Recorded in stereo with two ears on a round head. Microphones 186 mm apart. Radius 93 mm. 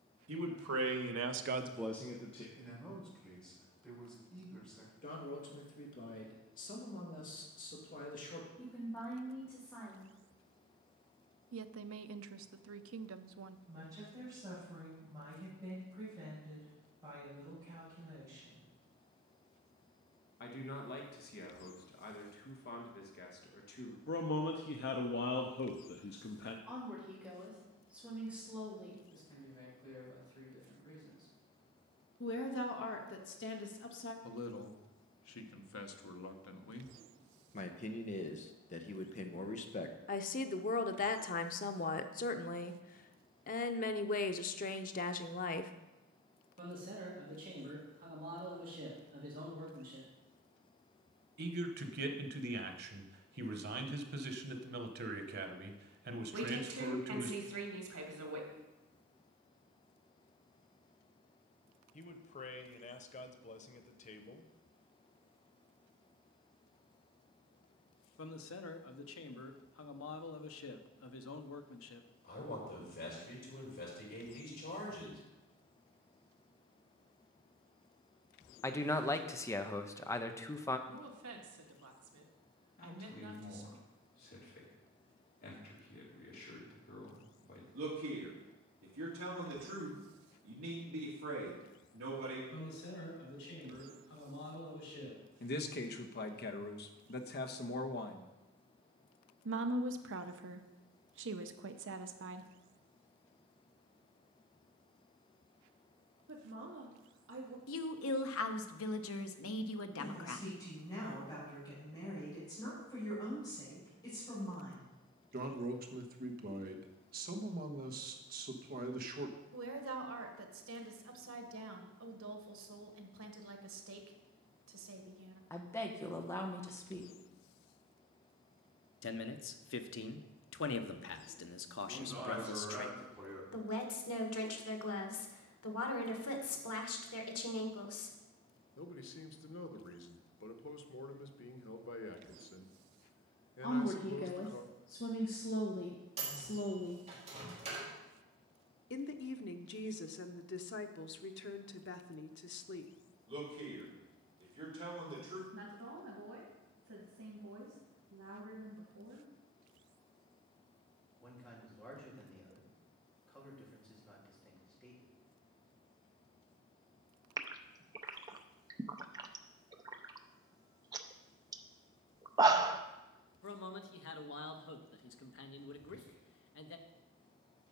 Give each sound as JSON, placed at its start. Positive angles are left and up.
{"t": 0.3, "sound": "a man speaking", "side_deg": -70, "distance_m": 2.0}
{"t": 2.5, "sound": "a man speaking", "side_deg": 5, "distance_m": 5.0}
{"t": 5.0, "sound": "a man speaking", "side_deg": 40, "distance_m": 2.5}
{"t": 8.6, "sound": "a woman speaking", "side_deg": 10, "distance_m": 3.0}
{"t": 11.5, "sound": "a woman speaking", "side_deg": -65, "distance_m": 0.6}
{"t": 13.7, "sound": "a woman speaking", "side_deg": -20, "distance_m": 5.5}
{"t": 20.4, "sound": "a man speaking", "side_deg": 50, "distance_m": 1.3}
{"t": 24.1, "sound": "a man speaking", "side_deg": 50, "distance_m": 0.7}
{"t": 26.6, "sound": "a woman speaking", "side_deg": -5, "distance_m": 3.0}
{"t": 29.1, "sound": "a man speaking", "side_deg": 20, "distance_m": 5.5}
{"t": 32.2, "sound": "a woman speaking", "side_deg": 60, "distance_m": 1.5}
{"t": 34.2, "sound": "a man speaking", "side_deg": 80, "distance_m": 1.1}
{"t": 37.5, "sound": "a man speaking", "side_deg": 35, "distance_m": 1.0}
{"t": 40.1, "sound": "a woman speaking", "side_deg": 40, "distance_m": 0.6}
{"t": 46.6, "sound": "a man speaking", "side_deg": -45, "distance_m": 2.0}
{"t": 51.4, "sound": "a man speaking", "side_deg": -50, "distance_m": 1.0}
{"t": 56.3, "sound": "a woman speaking", "side_deg": -80, "distance_m": 2.0}
{"t": 61.9, "sound": "a man speaking", "side_deg": 35, "distance_m": 0.8}
{"t": 68.2, "sound": "a man speaking", "side_deg": 70, "distance_m": 0.9}
{"t": 72.2, "sound": "a man speaking", "side_deg": 50, "distance_m": 5.5}
{"t": 78.6, "sound": "a man speaking", "side_deg": 15, "distance_m": 0.7}
{"t": 80.9, "sound": "a woman speaking", "side_deg": -85, "distance_m": 1.5}
{"t": 82.8, "sound": "a man speaking", "side_deg": 50, "distance_m": 3.5}
{"t": 87.7, "sound": "a man speaking", "side_deg": -75, "distance_m": 2.5}
{"t": 92.5, "sound": "a man speaking", "side_deg": 75, "distance_m": 5.0}
{"t": 95.4, "sound": "a man speaking", "side_deg": 50, "distance_m": 1.0}
{"t": 99.5, "sound": "a woman speaking", "side_deg": -65, "distance_m": 0.8}
{"t": 106.3, "sound": "a woman speaking", "side_deg": -70, "distance_m": 2.5}
{"t": 107.7, "sound": "a woman speaking", "side_deg": 75, "distance_m": 0.9}
{"t": 110.0, "sound": "a woman speaking", "side_deg": 20, "distance_m": 5.0}
{"t": 115.3, "sound": "a man speaking", "side_deg": -45, "distance_m": 1.3}
{"t": 119.5, "sound": "a woman speaking", "side_deg": -70, "distance_m": 1.4}
{"t": 125.5, "sound": "a woman speaking", "side_deg": 15, "distance_m": 1.2}
{"t": 129.0, "sound": "a man speaking", "side_deg": 65, "distance_m": 0.8}
{"t": 131.9, "sound": "a man speaking", "side_deg": -10, "distance_m": 4.0}
{"t": 133.5, "sound": "a woman speaking", "side_deg": 80, "distance_m": 1.7}
{"t": 138.8, "sound": "a man speaking", "side_deg": 60, "distance_m": 1.0}
{"t": 143.6, "sound": "a woman speaking", "side_deg": 45, "distance_m": 1.1}
{"t": 146.2, "sound": "a microwave", "side_deg": -35, "distance_m": 2.5}
{"t": 148.9, "sound": "a woman speaking", "side_deg": 55, "distance_m": 0.7}
{"t": 153.3, "sound": "a man speaking", "side_deg": -30, "distance_m": 4.0}
{"t": 155.5, "sound": "a woman speaking", "side_deg": -70, "distance_m": 1.9}
{"t": 161.2, "sound": "a man speaking", "side_deg": 5, "distance_m": 3.0}
{"t": 167.4, "sound": "a gasp", "side_deg": -20, "distance_m": 0.6}
{"t": 173.4, "sound": "a man speaking", "side_deg": 70, "distance_m": 1.1}
{"t": 175.8, "sound": "whispering", "side_deg": 85, "distance_m": 4.5}